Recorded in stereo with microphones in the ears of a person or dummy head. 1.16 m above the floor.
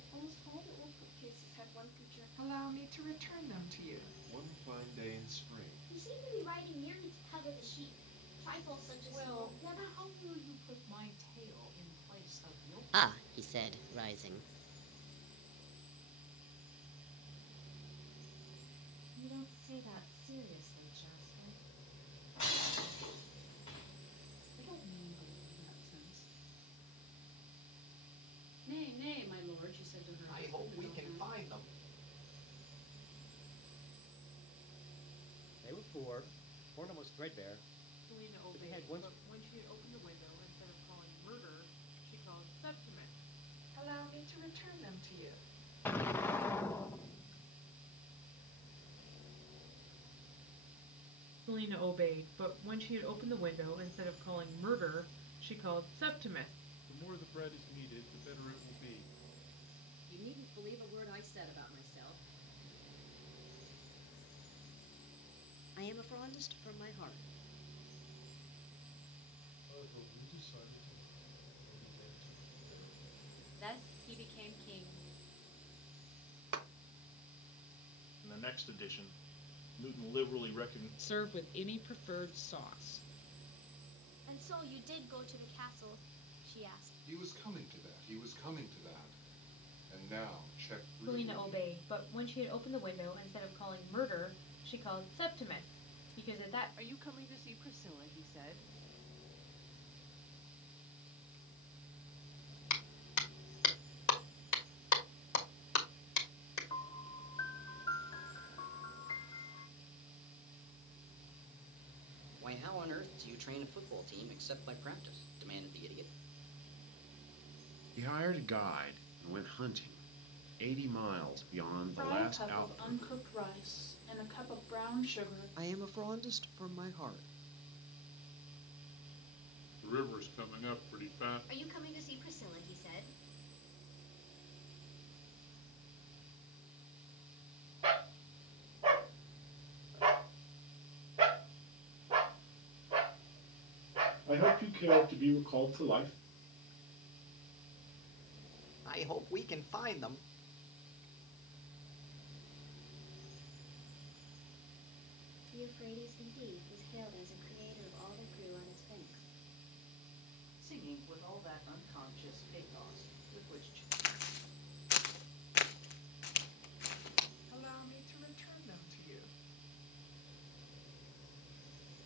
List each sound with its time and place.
0.1 s a woman speaking: 10° left (ahead or behind), 3.5 m
2.4 s a woman speaking: 75° right (ahead or behind), 1.7 m
4.3 s a man speaking: 30° right (ahead or behind), 2.5 m
5.9 s a woman speaking: 25° left (ahead or behind), 3.5 m
9.1 s a woman speaking: 15° right (ahead or behind), 3.5 m
12.9 s a woman speaking: 65° right (ahead or behind), 0.5 m
19.2 s a woman speaking: 70° right (ahead or behind), 1.4 m
22.4 s breaking glass: 30° left (ahead or behind), 3.5 m
24.6 s a woman speaking: 30° right (ahead or behind), 4.5 m
28.7 s a woman speaking: 45° right (ahead or behind), 4 m
30.3 s a man speaking: 30° right (ahead or behind), 5.5 m
35.6 s a man speaking: 15° left (ahead or behind), 0.7 m
38.1 s a woman speaking: 60° left (ahead or behind), 1.1 m
43.7 s a woman speaking: 20° right (ahead or behind), 6 m
45.9 s an explosion: 10° left (ahead or behind), 0.6 m
51.5 s a woman speaking: 55° right (ahead or behind), 1.0 m
56.9 s a man speaking: 40° left (ahead or behind), 0.7 m
60.1 s a woman speaking: 50° right (ahead or behind), 2 m
65.8 s a woman speaking: 50° left (ahead or behind), 0.8 m
69.7 s a man speaking: 35° left (ahead or behind), 4 m
73.6 s a woman speaking: 5° left (ahead or behind), 2.5 m
76.5 s a clap: 70° right (ahead or behind), 1.2 m
78.2 s a man speaking: 15° left (ahead or behind), 1.6 m
81.0 s a woman speaking: 35° left (ahead or behind), 0.5 m
84.3 s a woman speaking: 65° right (ahead or behind), 1.1 m
87.0 s a man speaking: 10° right (ahead or behind), 4 m
91.1 s a woman speaking: 30° left (ahead or behind), 1.8 m
96.8 s a woman speaking: 10° right (ahead or behind), 0.9 m
102.7 s a clap: 55° left (ahead or behind), 1.7 m
106.7 s a piano: 20° left (ahead or behind), 0.6 m
112.4 s a man speaking: 85° right, 1.3 m
118.0 s a man speaking: 65° right (ahead or behind), 0.9 m
122.0 s a woman speaking: 20° left (ahead or behind), 4 m
125.6 s a woman speaking: 20° right (ahead or behind), 0.6 m
129.8 s a man speaking: 60° left (ahead or behind), 1.4 m
131.5 s a woman speaking: 55° left (ahead or behind), 1.7 m
137.8 s a dog barking: 25° right (ahead or behind), 1.2 m
144.3 s a man speaking: 40° right (ahead or behind), 3 m
148.8 s a man speaking: 10° left (ahead or behind), 1.1 m
155.5 s a woman speaking: 20° right (ahead or behind), 3 m
160.6 s a man speaking: 40° right (ahead or behind), 3.5 m
163.9 s a crack: 55° left (ahead or behind), 0.6 m
167.5 s a woman speaking: 65° left (ahead or behind), 1.5 m